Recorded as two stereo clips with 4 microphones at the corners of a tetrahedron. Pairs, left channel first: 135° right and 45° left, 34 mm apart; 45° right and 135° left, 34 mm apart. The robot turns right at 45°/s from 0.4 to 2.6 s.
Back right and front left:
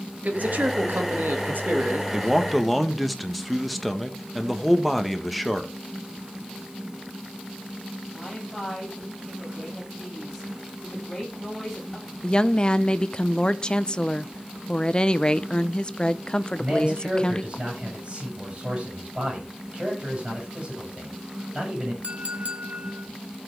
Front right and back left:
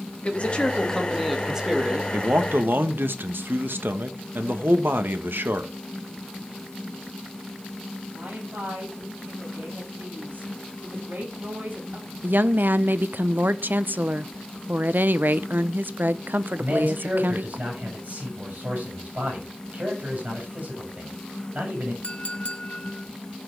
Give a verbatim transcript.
It was a cheerful company of conspirators. They walked a long distance through the stomach and the whole body of the shark. By and by came a day of peace, with a great noise and up. The young man may become Lord Chancellor, or at any rate earn his bread comfortably as a county. Man's character does not have its seat or source in his body. Character is not a physical thing, not even if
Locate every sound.
0.2 s a man speaking: 10° left, 1.9 m; by 2.0 s 80° left, 1.9 m
2.1 s a man speaking: 110° left, 1.2 m; by 5.7 s 130° left, 1.2 m
8.1 s a woman speaking: 135° left, 8 m
12.2 s a woman speaking: 160° left, 0.6 m
16.6 s a man speaking: 100° left, 7 m
22.0 s a clink: 5° left, 1.2 m